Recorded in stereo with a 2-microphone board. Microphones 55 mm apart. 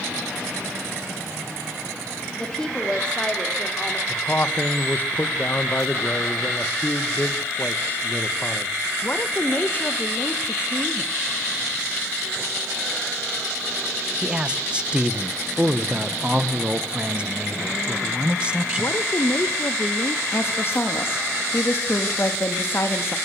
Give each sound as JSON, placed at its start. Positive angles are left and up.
{"t": 2.4, "sound": "a woman speaking", "side_deg": 10, "distance_m": 3.0}
{"t": 4.1, "sound": "a man speaking", "side_deg": 35, "distance_m": 1.7}
{"t": 9.0, "sound": "a woman speaking", "side_deg": 35, "distance_m": 1.9}
{"t": 14.2, "sound": "a man speaking", "side_deg": -15, "distance_m": 1.1}
{"t": 18.8, "sound": "a woman speaking", "side_deg": 65, "distance_m": 1.3}
{"t": 20.3, "sound": "a woman speaking", "side_deg": 50, "distance_m": 3.0}